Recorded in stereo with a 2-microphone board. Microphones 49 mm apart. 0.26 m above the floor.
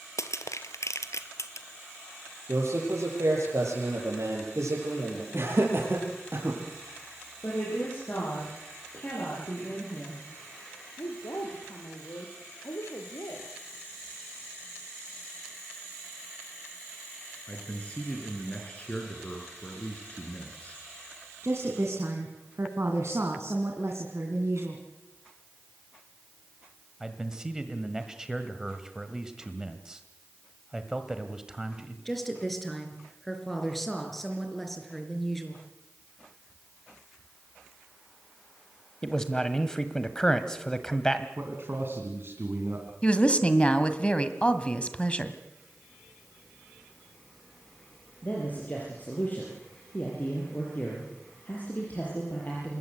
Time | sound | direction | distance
0.2 | crushing | 75° left (ahead or behind) | 1.4 m
2.5 | a man speaking | 70° right (ahead or behind) | 7.5 m
5.3 | laughter | 50° right (ahead or behind) | 6 m
7.4 | a woman speaking | 30° left (ahead or behind) | 9 m
11.0 | a woman speaking | 75° left (ahead or behind) | 5.5 m
17.5 | a man speaking | 25° left (ahead or behind) | 4 m
21.4 | a woman speaking | 60° right (ahead or behind) | 3 m
27.0 | a man speaking | 15° right (ahead or behind) | 1.7 m
32.0 | a woman speaking | 5° left (ahead or behind) | 4 m
39.0 | a man speaking | 15° left (ahead or behind) | 1.3 m
41.4 | a man speaking | 50° right (ahead or behind) | 3.5 m
43.0 | a woman speaking | 25° left (ahead or behind) | 1.8 m
48.2 | a man speaking | 35° left (ahead or behind) | 5.5 m